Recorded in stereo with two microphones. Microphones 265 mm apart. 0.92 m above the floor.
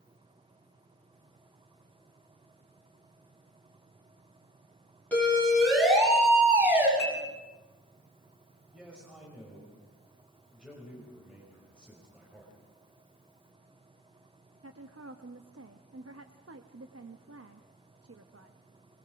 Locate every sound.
5.1 s a siren: 5° left (ahead or behind), 7.5 m; by 6.9 s 10° right (ahead or behind), 7 m
7.0 s dishes clattering: 20° left (ahead or behind), 6 m
8.7 s a man speaking: 5° right (ahead or behind), 5 m
14.6 s a woman speaking: 60° right (ahead or behind), 0.9 m